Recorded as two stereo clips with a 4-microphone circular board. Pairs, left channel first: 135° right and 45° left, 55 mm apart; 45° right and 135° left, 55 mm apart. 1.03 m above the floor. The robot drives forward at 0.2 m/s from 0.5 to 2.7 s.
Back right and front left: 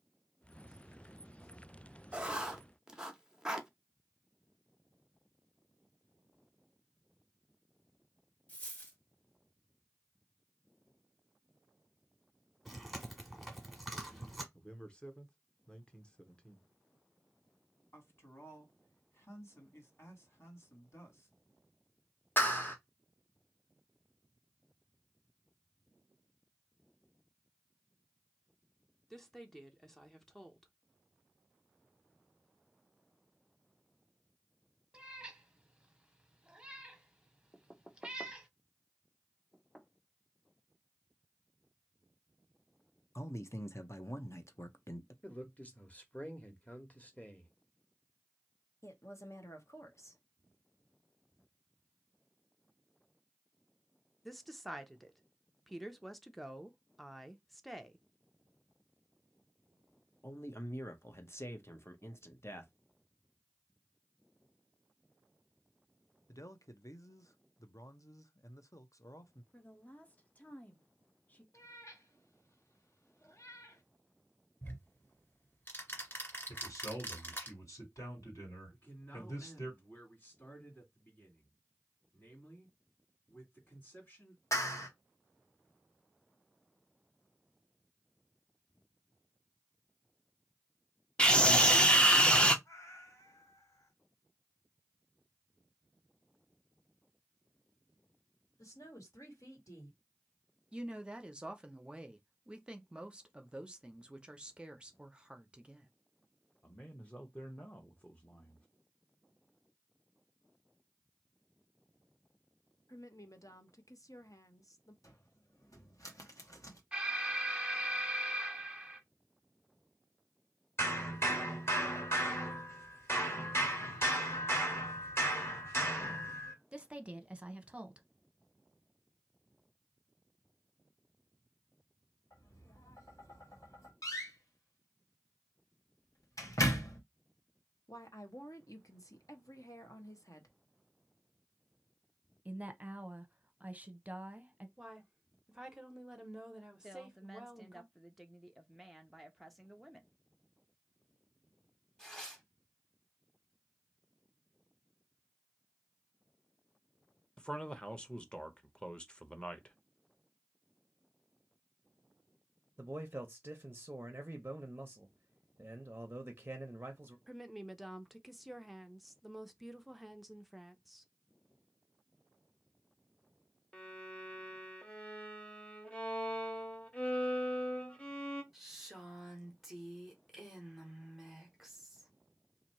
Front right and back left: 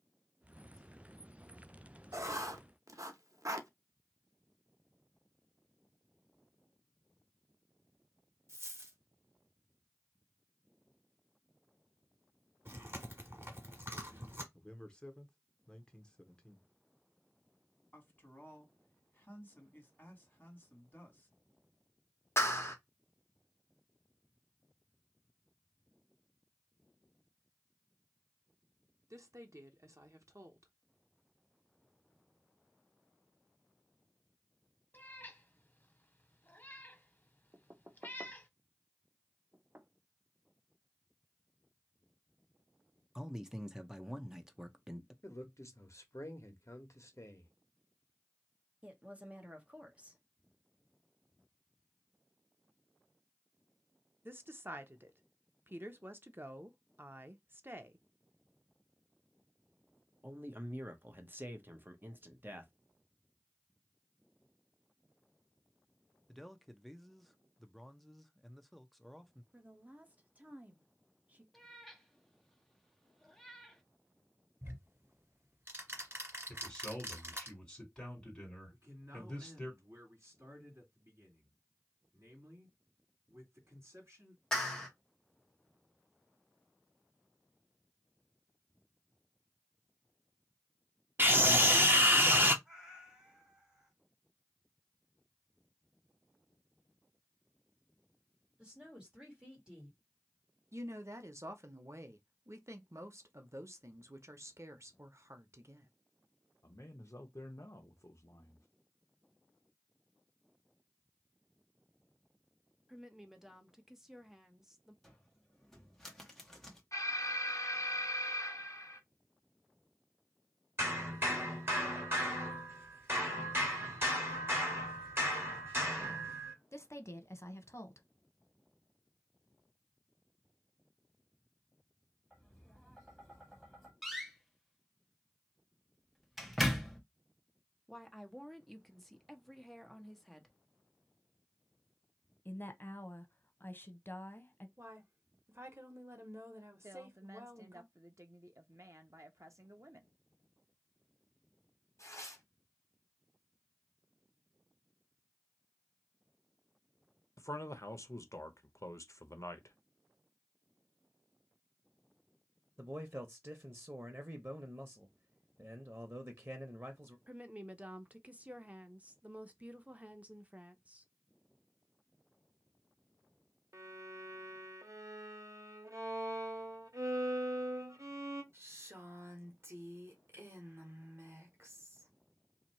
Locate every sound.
2.1 s writing: 115° left, 0.7 m; by 3.7 s 120° left, 0.7 m
8.5 s a dropped coin: 165° left, 0.9 m
12.7 s chewing: 135° left, 1.2 m
14.5 s a man speaking: 95° right, 0.7 m
17.9 s a man speaking: 105° right, 1.8 m
22.4 s a clap: 85° right, 1.1 m
29.1 s a woman speaking: 140° left, 0.9 m
34.9 s a cat meowing: 20° right, 0.8 m
37.5 s knocking: 150° left, 0.5 m
43.1 s a man speaking: 145° right, 0.7 m
45.2 s a man speaking: 75° right, 1.1 m
48.8 s a woman speaking: 155° right, 1.0 m
54.2 s a woman speaking: 135° left, 0.6 m
60.2 s a man speaking: 170° right, 0.7 m
66.3 s a man speaking: 130° right, 0.6 m
69.5 s a woman speaking: 175° right, 0.9 m
71.5 s a cat meowing: 130° right, 0.6 m
74.6 s ticking: 175° left, 2 m
76.5 s a man speaking: 115° right, 2 m
78.7 s a man speaking: 170° left, 1.8 m
84.5 s a clap: 120° right, 1.2 m
91.2 s a scream: 165° left, 0.8 m
92.7 s a cat meowing: 150° right, 1.4 m
98.6 s a woman speaking: 145° right, 1.6 m
100.7 s a woman speaking: 115° left, 0.7 m
106.6 s a man speaking: 75° right, 0.6 m
112.9 s a woman speaking: 140° right, 0.7 m
115.0 s a cupboard door: 125° right, 1.0 m
116.9 s an alarm: 30° right, 0.7 m
120.8 s hammering: 175° right, 1.8 m
126.7 s a woman speaking: 25° right, 0.7 m
132.3 s tapping: 130° right, 1.9 m
134.0 s a door slam: 135° right, 0.9 m
137.9 s a woman speaking: 130° right, 0.9 m
142.4 s a woman speaking: 10° right, 0.6 m
144.8 s a woman speaking: 115° left, 1.0 m
146.8 s a woman speaking: 135° left, 0.5 m
152.0 s tearing paper: 60° right, 1.3 m
157.4 s a man speaking: 65° right, 0.7 m
162.8 s a man speaking: 95° left, 0.6 m
167.3 s a woman speaking: 130° left, 0.5 m
173.7 s a violin: 155° left, 0.6 m
178.5 s a woman speaking: 125° left, 1.0 m